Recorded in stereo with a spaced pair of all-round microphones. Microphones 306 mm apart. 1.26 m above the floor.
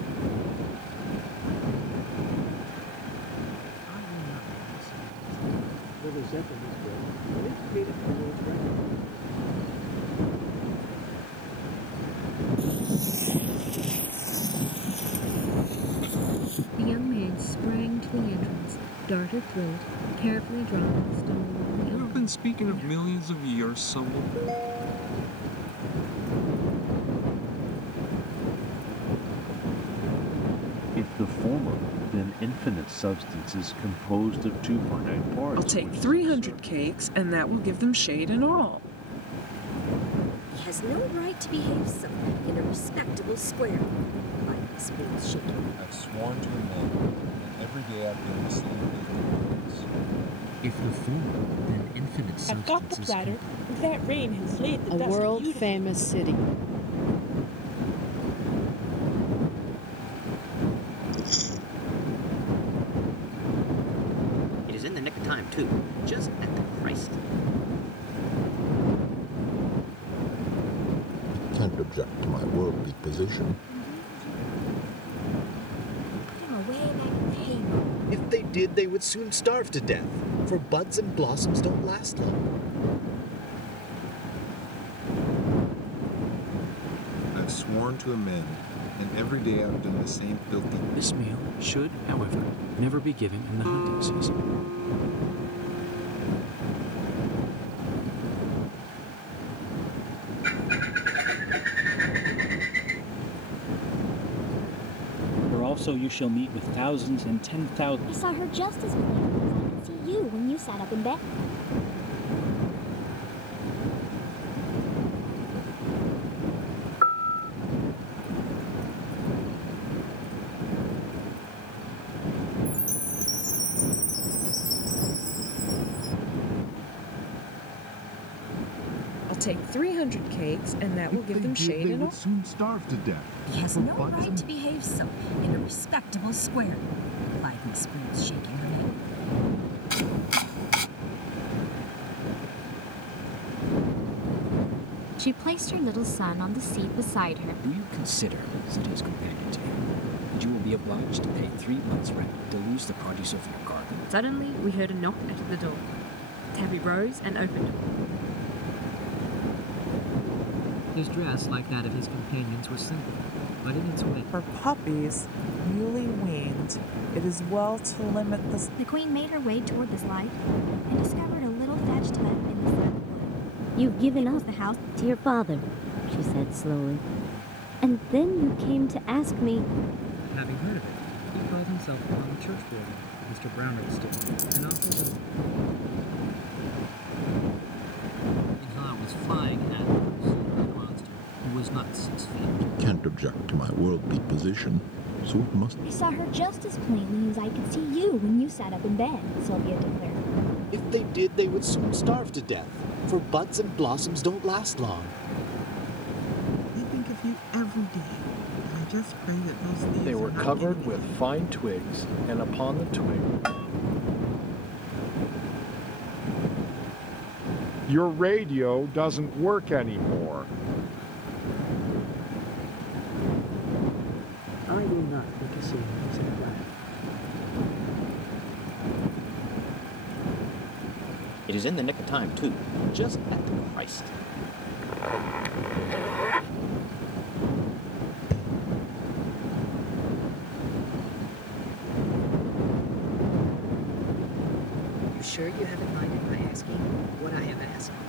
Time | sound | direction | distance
3.9 | a man speaking | 75° left (ahead or behind) | ?
6.0 | a man speaking | 30° left (ahead or behind) | ?
12.6 | footsteps | 20° right (ahead or behind) | ?
16.8 | a woman speaking | 30° left (ahead or behind) | ?
21.9 | a man speaking | 80° left | ?
24.4 | a ringtone | 15° right (ahead or behind) | ?
31.0 | a man speaking | 5° right (ahead or behind) | ?
35.6 | a woman speaking | 50° right (ahead or behind) | ?
40.5 | a woman speaking | 45° left (ahead or behind) | ?
45.8 | a man speaking | 20° right (ahead or behind) | ?
50.6 | a man speaking | 35° right (ahead or behind) | ?
52.5 | a woman speaking | 20° left (ahead or behind) | ?
54.9 | a woman speaking | 25° left (ahead or behind) | ?
61.1 | chewing | 85° left | ?
64.7 | a man speaking | 50° right (ahead or behind) | ?
71.3 | a man speaking | 15° left (ahead or behind) | ?
73.7 | a woman speaking | 65° left (ahead or behind) | ?
76.1 | a woman speaking | 55° left (ahead or behind) | ?
78.1 | a man speaking | 35° left (ahead or behind) | ?
87.3 | a man speaking | 70° left (ahead or behind) | ?
91.0 | a man speaking | 85° right | ?
93.7 | a guitar | 60° right (ahead or behind) | ?
100.4 | a squeak | 40° right (ahead or behind) | ?
105.5 | a man speaking | 20° left (ahead or behind) | ?
108.1 | a woman speaking | 20° left (ahead or behind) | ?
117.0 | a piano | 40° right (ahead or behind) | ?
122.7 | a chime | 25° left (ahead or behind) | ?
129.3 | a woman speaking | 30° left (ahead or behind) | ?
131.1 | a man speaking | 75° right (ahead or behind) | ?
133.5 | a woman speaking | 55° left (ahead or behind) | ?
139.9 | chopping | 80° left | ?
145.2 | a woman speaking | 60° right (ahead or behind) | ?
147.6 | a man speaking | 80° right | ?
154.1 | a woman speaking | 45° right (ahead or behind) | ?
160.9 | a man speaking | 55° left (ahead or behind) | ?
164.3 | a woman speaking | 10° left (ahead or behind) | ?
168.8 | a woman speaking | 85° left | ?
173.8 | a woman speaking | centre (ahead or behind) | ?
180.2 | a man speaking | 60° left (ahead or behind) | ?
184.1 | a dropped coin | 50° left (ahead or behind) | ?
188.6 | a man speaking | 60° left (ahead or behind) | ?
192.6 | a man speaking | 50° right (ahead or behind) | ?
195.8 | a woman speaking | 25° left (ahead or behind) | ?
200.7 | a man speaking | 20° right (ahead or behind) | ?
206.8 | a woman speaking | 65° left (ahead or behind) | ?
210.0 | a man speaking | 5° left (ahead or behind) | ?
213.4 | a bell | 5° right (ahead or behind) | ?
217.9 | a man speaking | 5° right (ahead or behind) | ?
224.7 | a man speaking | 45° left (ahead or behind) | ?
231.5 | a man speaking | 20° left (ahead or behind) | ?
234.8 | a zipper | 5° left (ahead or behind) | ?
238.3 | an explosion | 35° left (ahead or behind) | ?
245.1 | a man speaking | 40° left (ahead or behind) | ?